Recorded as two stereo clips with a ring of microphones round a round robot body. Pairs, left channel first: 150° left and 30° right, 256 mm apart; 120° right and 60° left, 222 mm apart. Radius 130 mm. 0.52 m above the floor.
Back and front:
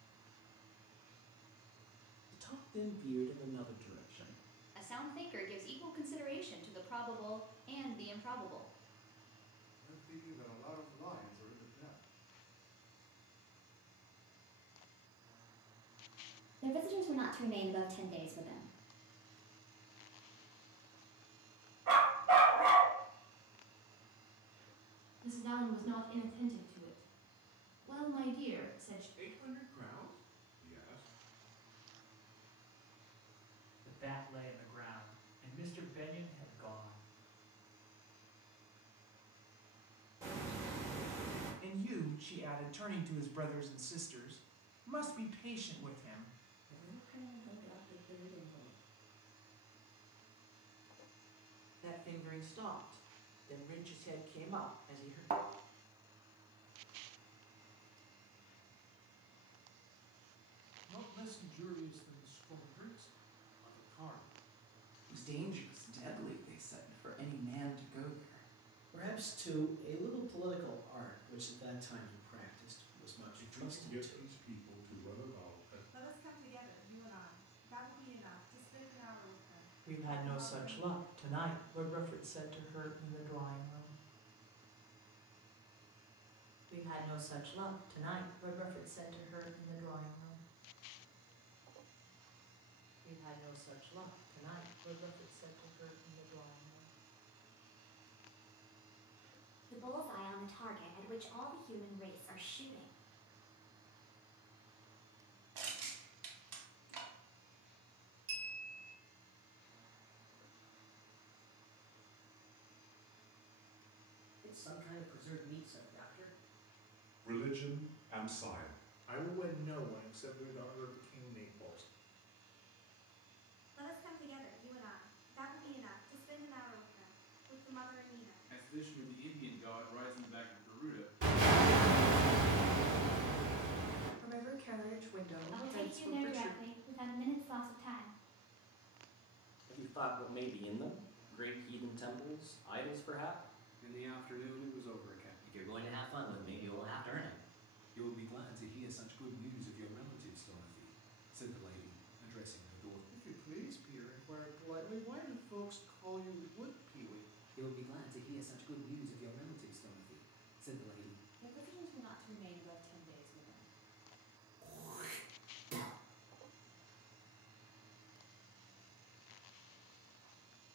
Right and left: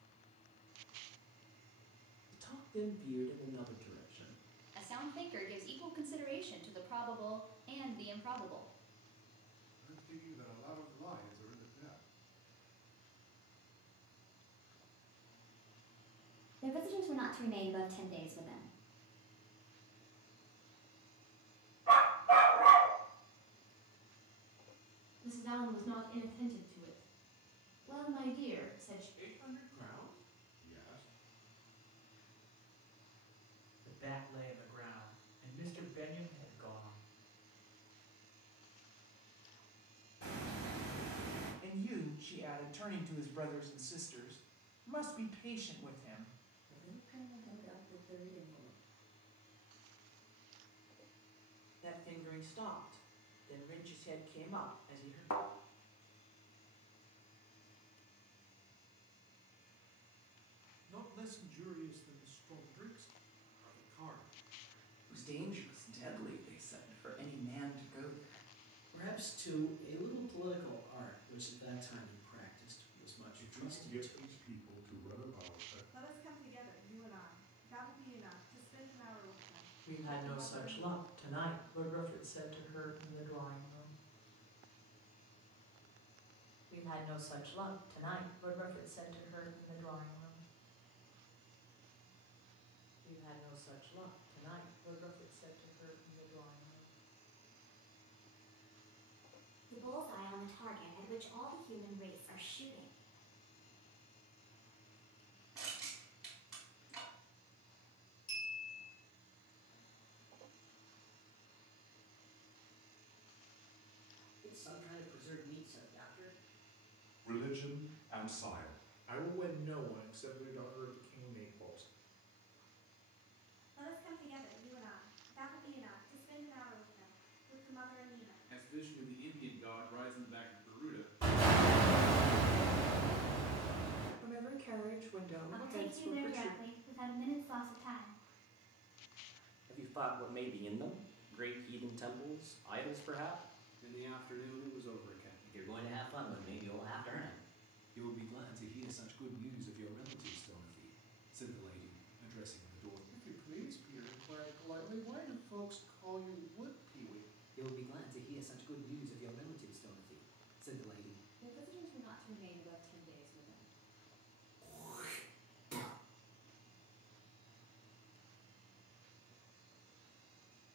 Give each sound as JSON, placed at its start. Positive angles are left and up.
{"t": 2.3, "sound": "a woman speaking", "azimuth_deg": -80, "distance_m": 1.2}
{"t": 4.8, "sound": "a woman speaking", "azimuth_deg": 70, "distance_m": 0.7}
{"t": 9.8, "sound": "a man speaking", "azimuth_deg": -145, "distance_m": 1.3}
{"t": 16.6, "sound": "a woman speaking", "azimuth_deg": -15, "distance_m": 0.6}
{"t": 21.9, "sound": "a dog barking", "azimuth_deg": -55, "distance_m": 1.0}
{"t": 25.2, "sound": "a woman speaking", "azimuth_deg": -35, "distance_m": 1.6}
{"t": 29.2, "sound": "a man speaking", "azimuth_deg": -85, "distance_m": 1.9}
{"t": 33.8, "sound": "a man speaking", "azimuth_deg": -120, "distance_m": 2.0}
{"t": 40.2, "sound": "a hiss", "azimuth_deg": -110, "distance_m": 1.3}
{"t": 41.6, "sound": "a woman speaking", "azimuth_deg": -60, "distance_m": 1.0}
{"t": 46.7, "sound": "a woman speaking", "azimuth_deg": -15, "distance_m": 1.6}
{"t": 51.8, "sound": "a woman speaking", "azimuth_deg": -80, "distance_m": 1.7}
{"t": 55.3, "sound": "a thud", "azimuth_deg": -90, "distance_m": 0.6}
{"t": 60.9, "sound": "a man speaking", "azimuth_deg": 35, "distance_m": 0.8}
{"t": 65.1, "sound": "a woman speaking", "azimuth_deg": -50, "distance_m": 1.0}
{"t": 68.9, "sound": "a man speaking", "azimuth_deg": -90, "distance_m": 1.5}
{"t": 73.4, "sound": "a man speaking", "azimuth_deg": -20, "distance_m": 1.4}
{"t": 75.9, "sound": "a woman speaking", "azimuth_deg": 5, "distance_m": 1.5}
{"t": 79.9, "sound": "a woman speaking", "azimuth_deg": -95, "distance_m": 1.3}
{"t": 86.7, "sound": "a woman speaking", "azimuth_deg": -50, "distance_m": 2.0}
{"t": 93.0, "sound": "a woman speaking", "azimuth_deg": -45, "distance_m": 1.6}
{"t": 99.7, "sound": "a woman speaking", "azimuth_deg": -125, "distance_m": 2.0}
{"t": 105.5, "sound": "crushing", "azimuth_deg": -30, "distance_m": 1.1}
{"t": 108.3, "sound": "a clink", "azimuth_deg": -100, "distance_m": 1.8}
{"t": 114.4, "sound": "a man speaking", "azimuth_deg": -70, "distance_m": 1.2}
{"t": 117.2, "sound": "a man speaking", "azimuth_deg": -100, "distance_m": 1.8}
{"t": 119.1, "sound": "a man speaking", "azimuth_deg": -145, "distance_m": 1.4}
{"t": 123.8, "sound": "a woman speaking", "azimuth_deg": -10, "distance_m": 1.1}
{"t": 128.5, "sound": "a man speaking", "azimuth_deg": -170, "distance_m": 1.1}
{"t": 131.2, "sound": "an explosion", "azimuth_deg": -45, "distance_m": 1.9}
{"t": 134.2, "sound": "a woman speaking", "azimuth_deg": -5, "distance_m": 1.5}
{"t": 135.5, "sound": "a woman speaking", "azimuth_deg": 5, "distance_m": 1.1}
{"t": 139.7, "sound": "a man speaking", "azimuth_deg": 110, "distance_m": 0.6}
{"t": 143.8, "sound": "a man speaking", "azimuth_deg": -105, "distance_m": 0.7}
{"t": 145.4, "sound": "a man speaking", "azimuth_deg": -35, "distance_m": 1.0}
{"t": 147.9, "sound": "a man speaking", "azimuth_deg": 45, "distance_m": 0.7}
{"t": 153.1, "sound": "a man speaking", "azimuth_deg": 25, "distance_m": 0.7}
{"t": 157.6, "sound": "a man speaking", "azimuth_deg": -100, "distance_m": 0.7}
{"t": 161.4, "sound": "a woman speaking", "azimuth_deg": 5, "distance_m": 1.3}
{"t": 164.6, "sound": "throat clearing", "azimuth_deg": -35, "distance_m": 1.0}